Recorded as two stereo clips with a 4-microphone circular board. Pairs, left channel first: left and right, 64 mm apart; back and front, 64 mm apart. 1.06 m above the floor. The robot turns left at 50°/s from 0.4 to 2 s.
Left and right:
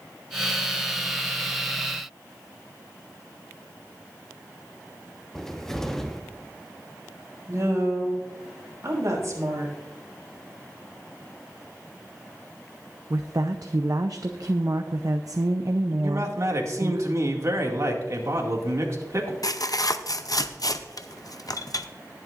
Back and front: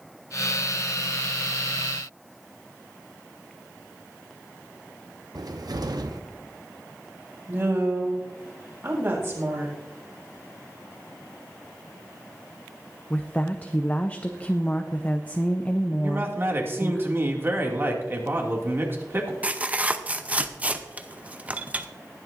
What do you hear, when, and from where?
5.3 s a cupboard door: 5° left, 0.9 m
7.5 s a woman speaking: 50° right, 5 m
13.1 s a woman speaking: 115° right, 0.6 m
16.0 s a man speaking: 55° right, 2 m
19.4 s tearing paper: 70° left, 0.7 m